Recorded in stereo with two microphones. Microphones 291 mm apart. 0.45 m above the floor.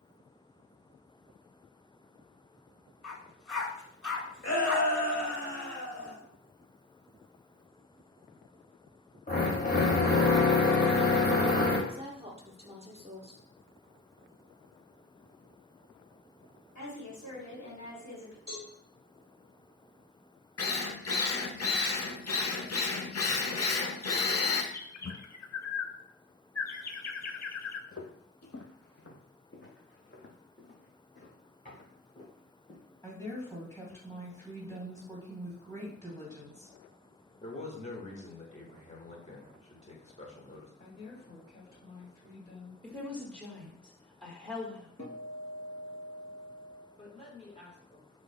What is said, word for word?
Therefore kept my three guns working with great diligence. There was no reason that Abraham Lincoln should take special notice. I therefore kept my three guns. If there was a giant, a hell. But let me ask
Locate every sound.
3.0 s a dog barking: 75° left (ahead or behind), 0.9 m
4.4 s a shout: 60° left (ahead or behind), 1.5 m
9.3 s a drill: 30° left (ahead or behind), 1.1 m
11.9 s a woman speaking: 20° right (ahead or behind), 0.7 m
16.8 s a woman speaking: 65° left (ahead or behind), 2.5 m
18.5 s a cowbell: 35° left (ahead or behind), 2 m
20.6 s a drill: 55° left (ahead or behind), 0.5 m
24.7 s a bird: 65° left (ahead or behind), 0.5 m
27.9 s footsteps: 50° left (ahead or behind), 0.8 m; by 32.9 s 25° left (ahead or behind), 3 m
33.0 s a woman speaking: 10° left (ahead or behind), 2.5 m
37.4 s a man speaking: 25° left (ahead or behind), 1.1 m
40.8 s a woman speaking: 35° left (ahead or behind), 2.5 m
42.8 s a woman speaking: 5° left (ahead or behind), 1.3 m
45.0 s a guitar: 75° left (ahead or behind), 1.5 m
47.0 s a man speaking: 25° left (ahead or behind), 1.4 m